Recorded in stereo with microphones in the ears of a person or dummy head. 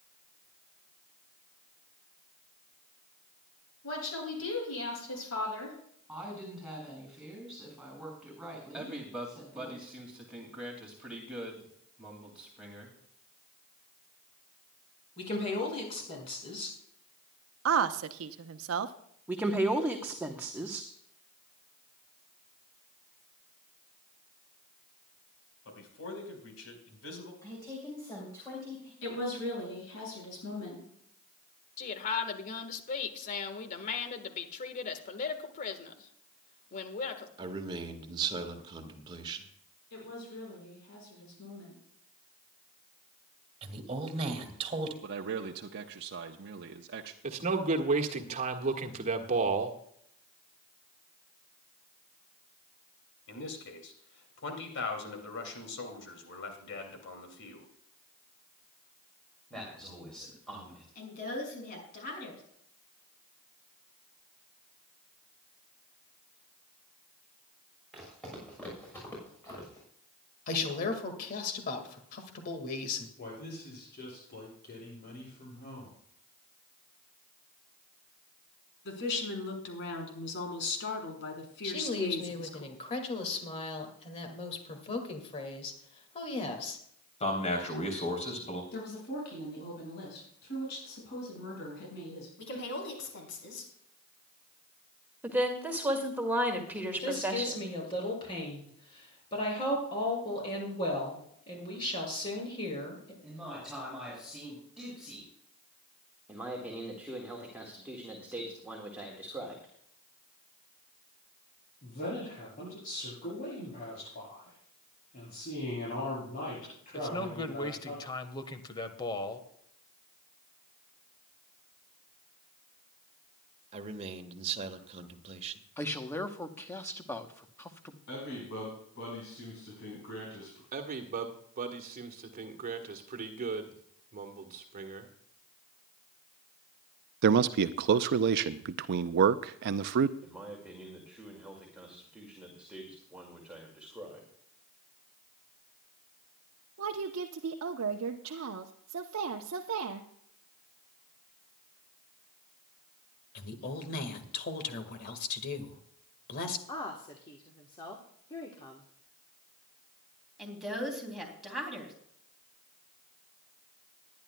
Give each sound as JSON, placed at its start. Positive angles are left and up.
{"t": 3.8, "sound": "a woman speaking", "side_deg": 75, "distance_m": 6.5}
{"t": 6.1, "sound": "a woman speaking", "side_deg": 5, "distance_m": 6.5}
{"t": 8.7, "sound": "a man speaking", "side_deg": 5, "distance_m": 2.5}
{"t": 15.2, "sound": "a woman speaking", "side_deg": 25, "distance_m": 5.5}
{"t": 17.6, "sound": "a woman speaking", "side_deg": -75, "distance_m": 0.9}
{"t": 19.3, "sound": "a woman speaking", "side_deg": 0, "distance_m": 0.9}
{"t": 25.6, "sound": "a man speaking", "side_deg": 70, "distance_m": 4.5}
{"t": 27.4, "sound": "a woman speaking", "side_deg": 30, "distance_m": 3.5}
{"t": 29.0, "sound": "a woman speaking", "side_deg": 65, "distance_m": 8.5}
{"t": 31.8, "sound": "a woman speaking", "side_deg": 35, "distance_m": 1.4}
{"t": 37.4, "sound": "a man speaking", "side_deg": -35, "distance_m": 1.6}
{"t": 39.9, "sound": "a woman speaking", "side_deg": 85, "distance_m": 5.5}
{"t": 43.6, "sound": "a woman speaking", "side_deg": -40, "distance_m": 2.5}
{"t": 45.0, "sound": "a man speaking", "side_deg": -70, "distance_m": 0.8}
{"t": 47.2, "sound": "a man speaking", "side_deg": -50, "distance_m": 1.6}
{"t": 53.3, "sound": "a man speaking", "side_deg": 85, "distance_m": 2.5}
{"t": 59.5, "sound": "a man speaking", "side_deg": 15, "distance_m": 3.0}
{"t": 61.0, "sound": "a woman speaking", "side_deg": 40, "distance_m": 6.0}
{"t": 67.9, "sound": "footsteps", "side_deg": -10, "distance_m": 6.5}
{"t": 70.5, "sound": "a man speaking", "side_deg": 40, "distance_m": 1.9}
{"t": 73.2, "sound": "a man speaking", "side_deg": 65, "distance_m": 8.5}
{"t": 78.8, "sound": "a woman speaking", "side_deg": 55, "distance_m": 4.0}
{"t": 81.6, "sound": "a woman speaking", "side_deg": 25, "distance_m": 2.0}
{"t": 87.2, "sound": "a man speaking", "side_deg": 50, "distance_m": 3.0}
{"t": 88.7, "sound": "a woman speaking", "side_deg": 50, "distance_m": 5.5}
{"t": 92.4, "sound": "a woman speaking", "side_deg": 80, "distance_m": 3.5}
{"t": 95.2, "sound": "a woman speaking", "side_deg": 0, "distance_m": 2.0}
{"t": 97.0, "sound": "a woman speaking", "side_deg": 20, "distance_m": 6.5}
{"t": 103.2, "sound": "a man speaking", "side_deg": 5, "distance_m": 6.5}
{"t": 106.3, "sound": "a man speaking", "side_deg": 0, "distance_m": 1.9}
{"t": 111.8, "sound": "a man speaking", "side_deg": 55, "distance_m": 8.5}
{"t": 116.9, "sound": "a man speaking", "side_deg": 15, "distance_m": 1.3}
{"t": 123.7, "sound": "a man speaking", "side_deg": -45, "distance_m": 1.3}
{"t": 125.8, "sound": "a man speaking", "side_deg": 20, "distance_m": 0.9}
{"t": 128.1, "sound": "a man speaking", "side_deg": 75, "distance_m": 4.5}
{"t": 130.7, "sound": "a man speaking", "side_deg": -35, "distance_m": 1.3}
{"t": 137.2, "sound": "a man speaking", "side_deg": -50, "distance_m": 0.5}
{"t": 140.2, "sound": "a man speaking", "side_deg": 5, "distance_m": 2.0}
{"t": 146.8, "sound": "a woman speaking", "side_deg": -75, "distance_m": 0.7}
{"t": 153.3, "sound": "a woman speaking", "side_deg": 40, "distance_m": 1.7}
{"t": 156.7, "sound": "a woman speaking", "side_deg": 15, "distance_m": 1.2}
{"t": 160.4, "sound": "a woman speaking", "side_deg": -10, "distance_m": 3.0}